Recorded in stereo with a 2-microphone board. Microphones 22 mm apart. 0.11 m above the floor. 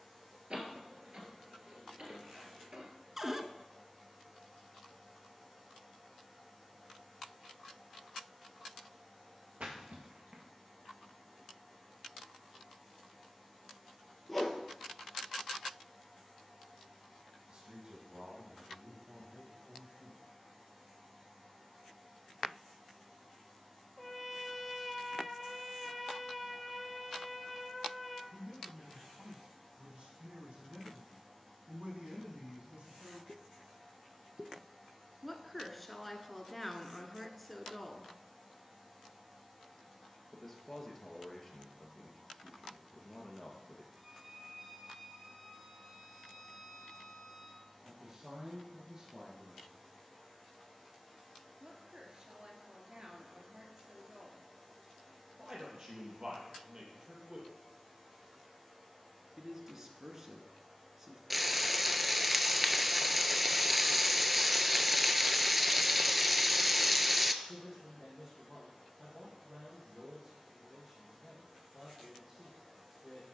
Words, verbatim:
What curse shall I call down on hearts so dull? But this quasi-toleration of the future was not enough for the... At the sign of his fire. What curse shall I call down on hearts so dull? Why don't you invite her to make a trip with us? It is dispersive. And Mister Mark, I walked around the old situation again last week and see that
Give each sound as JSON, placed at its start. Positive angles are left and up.
{"t": 0.5, "sound": "a door slam", "side_deg": -45, "distance_m": 1.8}
{"t": 3.2, "sound": "a cupboard door", "side_deg": -20, "distance_m": 0.7}
{"t": 9.6, "sound": "a splash", "side_deg": -90, "distance_m": 2.5}
{"t": 14.3, "sound": "a whoosh", "side_deg": 0, "distance_m": 2.0}
{"t": 17.5, "sound": "a man speaking", "side_deg": -55, "distance_m": 5.0}
{"t": 24.0, "sound": "a trumpet", "side_deg": 0, "distance_m": 0.7}
{"t": 28.3, "sound": "a man speaking", "side_deg": -65, "distance_m": 4.5}
{"t": 33.3, "sound": "a pop", "side_deg": -40, "distance_m": 0.9}
{"t": 35.2, "sound": "a woman speaking", "side_deg": 0, "distance_m": 1.1}
{"t": 40.3, "sound": "a man speaking", "side_deg": 10, "distance_m": 1.8}
{"t": 43.9, "sound": "a violin", "side_deg": -25, "distance_m": 2.5}
{"t": 47.8, "sound": "a man speaking", "side_deg": -30, "distance_m": 2.0}
{"t": 51.6, "sound": "a woman speaking", "side_deg": -45, "distance_m": 2.0}
{"t": 55.4, "sound": "a man speaking", "side_deg": -35, "distance_m": 3.0}
{"t": 59.4, "sound": "a man speaking", "side_deg": -25, "distance_m": 1.6}
{"t": 61.3, "sound": "frying", "side_deg": -5, "distance_m": 0.6}
{"t": 67.4, "sound": "a man speaking", "side_deg": -20, "distance_m": 3.0}